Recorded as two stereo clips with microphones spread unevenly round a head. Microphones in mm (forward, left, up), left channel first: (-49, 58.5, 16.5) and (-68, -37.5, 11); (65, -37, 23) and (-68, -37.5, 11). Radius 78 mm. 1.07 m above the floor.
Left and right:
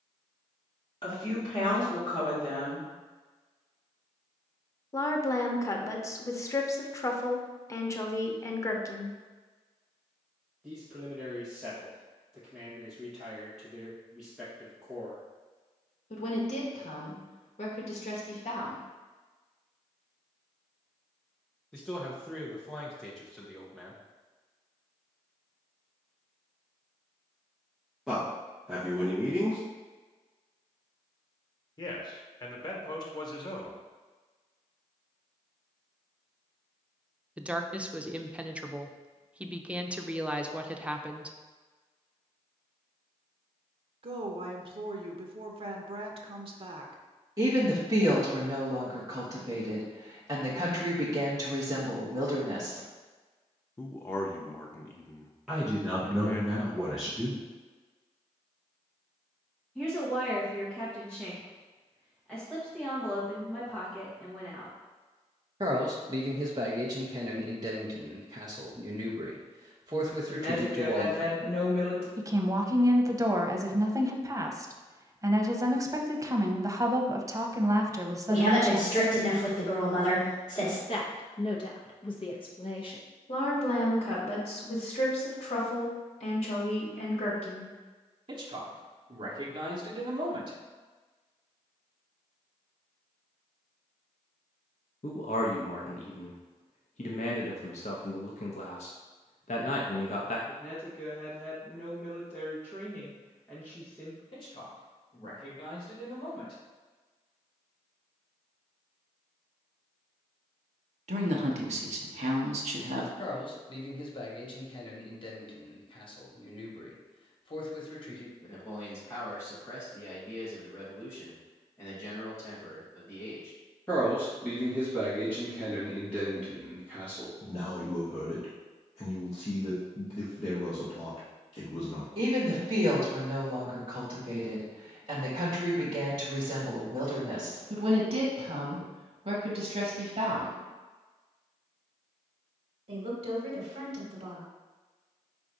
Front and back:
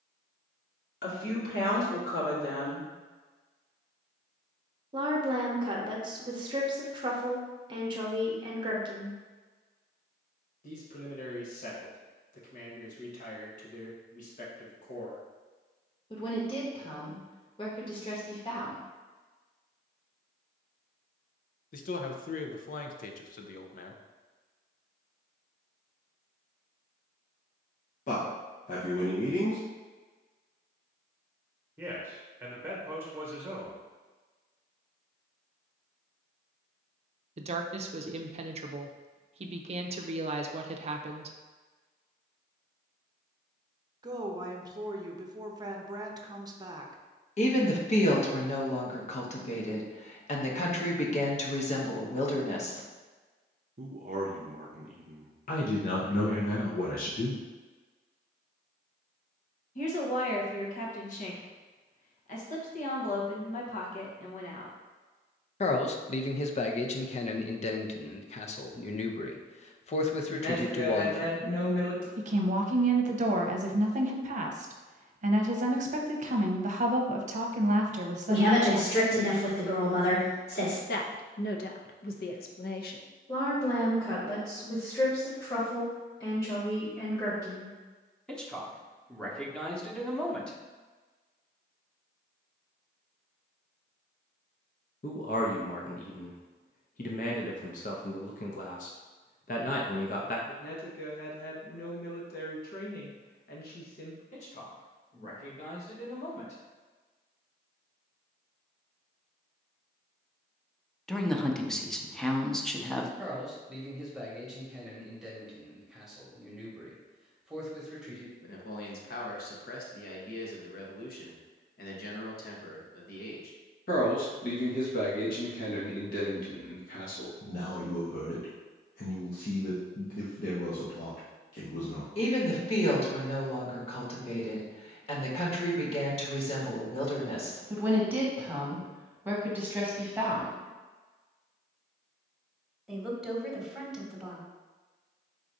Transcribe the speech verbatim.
A few pounds will cover them. Lard lamb cutlets with strips of truffle, anchovy, and gherkin. These preliminaries settled, the commanders retired to their respective corps. But when it did come, where could distress be found? "We still have three of the flying stages," said the old man. Bob, have you any meetings? Yes, and the bedpost was his own. The darkness was impenetrable. He began to realize what had happened. Go, I implore you, before Van Brandt comes back. Even the fields were no longer cultivated, and the country began to resemble a wilderness. Who are you, Martin Eden? I did not know now what I should do. Here's a wire for your Captain Schenk. I slipped the envelope into my pocket and went out. Charles, leaving his baggage and cannon in Dennington Castle near Newbury, forthwith retreated to Wallingford. He came walking in at the door as if nothing had passed, and at his unexpected coming the hubbub of talk and laughter was suddenly checked. We haven't been strict enough with the girl, Mother. Sis. That, no doubt, was the explanation. Lard lamb cutlets with strips of truffle, anchovy, and gherkin. Hitchcock recognized it in a moment. Who are you, Martin Eden? He demanded of himself in the looking-glass. That night when he got back, Agnetica had had no military training, and she simply... Hitchcock recognized it in a moment. During the hunting season, hounds should have... Charles, leaving his baggage and cannon in Dennington Castle near Newbury, forthwith retreated. But Napoleon's power suppressed the ideas of the revolution and the general temper of the age. Charles, leaving his baggage and cannon in Dennington Castle. Now you have heard it, and you will see that if there was a plot, it was not. Even the fields were no longer cultivated, and the country began to resemble a wilderness. But when it did come, where could distress be found? They looked over the front of the box.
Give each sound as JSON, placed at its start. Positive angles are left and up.
{"t": 1.0, "sound": "a woman speaking", "azimuth_deg": 15, "distance_m": 1.8}
{"t": 4.9, "sound": "a woman speaking", "azimuth_deg": 135, "distance_m": 0.8}
{"t": 10.6, "sound": "a man speaking", "azimuth_deg": -15, "distance_m": 1.2}
{"t": 16.1, "sound": "a woman speaking", "azimuth_deg": 60, "distance_m": 1.0}
{"t": 21.7, "sound": "a man speaking", "azimuth_deg": -5, "distance_m": 0.6}
{"t": 28.1, "sound": "a man speaking", "azimuth_deg": -10, "distance_m": 1.0}
{"t": 31.8, "sound": "a man speaking", "azimuth_deg": 115, "distance_m": 1.1}
{"t": 37.4, "sound": "a woman speaking", "azimuth_deg": -175, "distance_m": 0.5}
{"t": 44.0, "sound": "a woman speaking", "azimuth_deg": -120, "distance_m": 0.7}
{"t": 47.4, "sound": "a woman speaking", "azimuth_deg": -35, "distance_m": 1.0}
{"t": 53.8, "sound": "a man speaking", "azimuth_deg": 150, "distance_m": 0.5}
{"t": 55.5, "sound": "a man speaking", "azimuth_deg": -15, "distance_m": 0.7}
{"t": 59.8, "sound": "a woman speaking", "azimuth_deg": -5, "distance_m": 1.1}
{"t": 65.6, "sound": "a man speaking", "azimuth_deg": -40, "distance_m": 0.6}
{"t": 70.3, "sound": "a woman speaking", "azimuth_deg": 30, "distance_m": 2.0}
{"t": 72.2, "sound": "a woman speaking", "azimuth_deg": -155, "distance_m": 0.8}
{"t": 78.3, "sound": "a woman speaking", "azimuth_deg": 15, "distance_m": 1.9}
{"t": 80.9, "sound": "a woman speaking", "azimuth_deg": 25, "distance_m": 0.6}
{"t": 83.3, "sound": "a woman speaking", "azimuth_deg": 65, "distance_m": 1.1}
{"t": 88.3, "sound": "a man speaking", "azimuth_deg": -85, "distance_m": 1.1}
{"t": 95.0, "sound": "a man speaking", "azimuth_deg": 45, "distance_m": 0.5}
{"t": 100.5, "sound": "a woman speaking", "azimuth_deg": 0, "distance_m": 1.2}
{"t": 104.3, "sound": "a man speaking", "azimuth_deg": 40, "distance_m": 1.5}
{"t": 111.1, "sound": "a man speaking", "azimuth_deg": -85, "distance_m": 0.7}
{"t": 113.2, "sound": "a man speaking", "azimuth_deg": 100, "distance_m": 1.1}
{"t": 118.4, "sound": "a man speaking", "azimuth_deg": 10, "distance_m": 1.1}
{"t": 123.9, "sound": "a man speaking", "azimuth_deg": 0, "distance_m": 1.6}
{"t": 127.4, "sound": "a man speaking", "azimuth_deg": 25, "distance_m": 0.9}
{"t": 132.2, "sound": "a woman speaking", "azimuth_deg": -45, "distance_m": 1.3}
{"t": 137.7, "sound": "a woman speaking", "azimuth_deg": -105, "distance_m": 1.4}
{"t": 142.9, "sound": "a woman speaking", "azimuth_deg": -95, "distance_m": 1.2}